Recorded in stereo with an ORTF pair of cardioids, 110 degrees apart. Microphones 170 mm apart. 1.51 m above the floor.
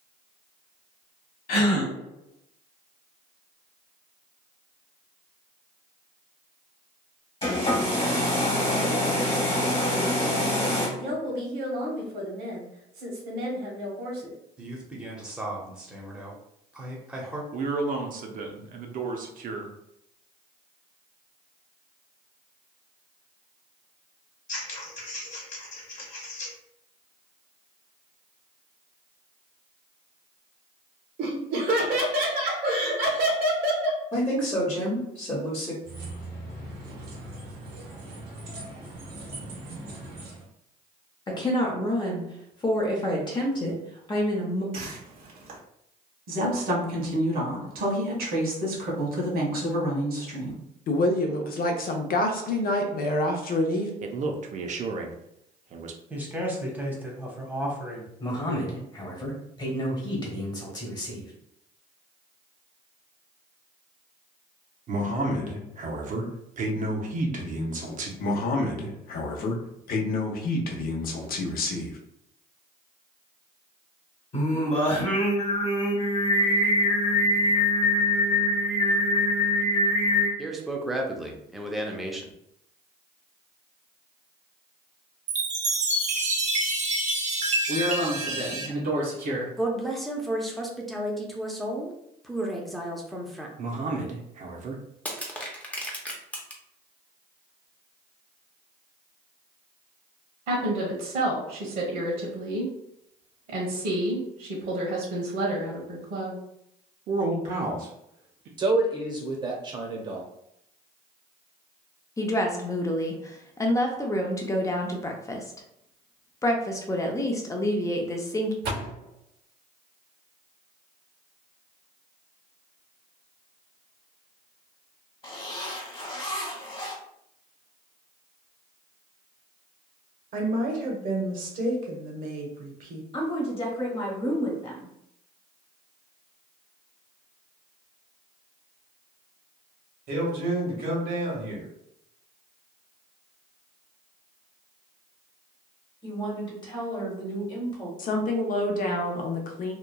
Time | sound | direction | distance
1.5 | a gasp | 65° left | 1.0 m
7.4 | a hair dryer | 30° left | 1.4 m
11.0 | a woman speaking | 70° right | 1.4 m
14.6 | a man speaking | 5° right | 0.8 m
17.5 | a man speaking | 55° right | 0.7 m
24.5 | scissors | 45° left | 1.2 m
31.2 | laughter | 60° right | 1.0 m
34.1 | a woman speaking | 15° left | 1.0 m
35.8 | keys jangling | 70° right | 1.6 m
41.3 | a woman speaking | 25° left | 0.7 m
44.7 | a whoosh | 60° right | 1.0 m
46.3 | a woman speaking | 60° right | 1.3 m
50.9 | a woman speaking | 60° left | 0.5 m
54.0 | a man speaking | 45° right | 0.6 m
56.1 | a man speaking | 10° right | 1.0 m
58.2 | a man speaking | 25° left | 1.2 m
64.9 | a man speaking | 50° right | 0.8 m
68.2 | a man speaking | 60° left | 0.7 m
74.3 | singing | 40° left | 1.3 m
80.4 | a man speaking | straight ahead | 0.5 m
85.3 | a chime | 45° right | 0.6 m
87.7 | a man speaking | 70° right | 1.5 m
89.6 | a woman speaking | straight ahead | 0.7 m
93.6 | a man speaking | 45° right | 0.8 m
95.0 | crushing | 10° left | 0.7 m
100.5 | a woman speaking | 60° right | 1.2 m
107.1 | a man speaking | 55° right | 0.6 m
108.6 | a man speaking | 25° right | 0.8 m
112.2 | a woman speaking | 20° left | 0.6 m
118.6 | a door slam | 70° right | 1.5 m
125.2 | a zipper | 30° left | 1.4 m
130.3 | a woman speaking | 55° right | 1.0 m
133.1 | a woman speaking | 35° left | 1.4 m
140.1 | a man speaking | 70° right | 1.3 m
146.0 | a woman speaking | 25° left | 1.3 m
148.0 | a woman speaking | 55° left | 0.7 m